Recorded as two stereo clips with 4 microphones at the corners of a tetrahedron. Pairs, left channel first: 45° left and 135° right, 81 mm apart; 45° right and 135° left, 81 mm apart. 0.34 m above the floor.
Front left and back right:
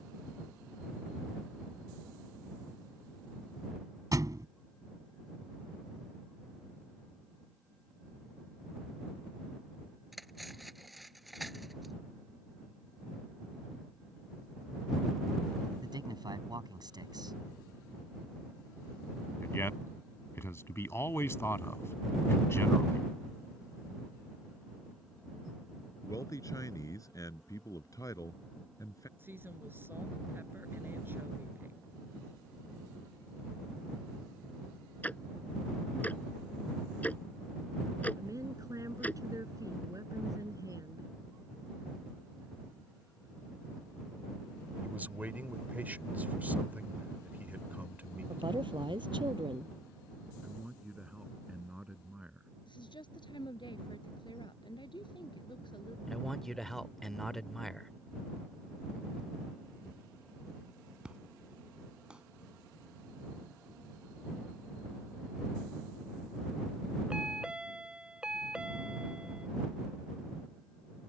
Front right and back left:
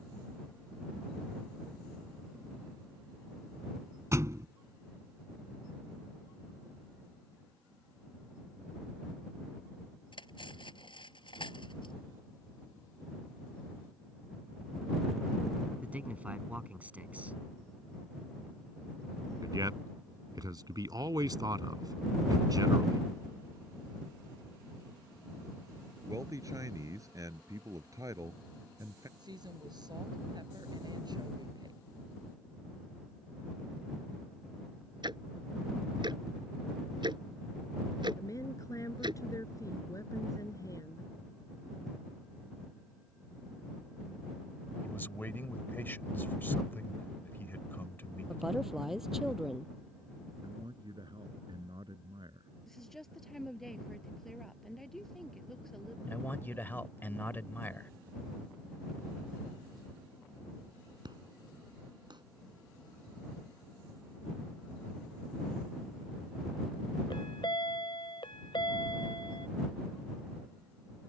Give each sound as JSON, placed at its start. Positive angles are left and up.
{"t": 4.1, "sound": "a thud", "azimuth_deg": -175}
{"t": 10.1, "sound": "cutlery clinking", "azimuth_deg": -45}
{"t": 15.8, "sound": "a man speaking", "azimuth_deg": -155}
{"t": 19.4, "sound": "a man speaking", "azimuth_deg": 100}
{"t": 26.0, "sound": "a man speaking", "azimuth_deg": 90}
{"t": 29.2, "sound": "a woman speaking", "azimuth_deg": 165}
{"t": 35.0, "sound": "ticking", "azimuth_deg": 115}
{"t": 38.1, "sound": "a woman speaking", "azimuth_deg": -90}
{"t": 44.8, "sound": "a man speaking", "azimuth_deg": -85}
{"t": 48.3, "sound": "a woman speaking", "azimuth_deg": -140}
{"t": 50.4, "sound": "a man speaking", "azimuth_deg": 150}
{"t": 52.7, "sound": "a woman speaking", "azimuth_deg": 40}
{"t": 56.1, "sound": "a man speaking", "azimuth_deg": -35}
{"t": 61.0, "sound": "an explosion", "azimuth_deg": 150}
{"t": 67.1, "sound": "a chime", "azimuth_deg": -55}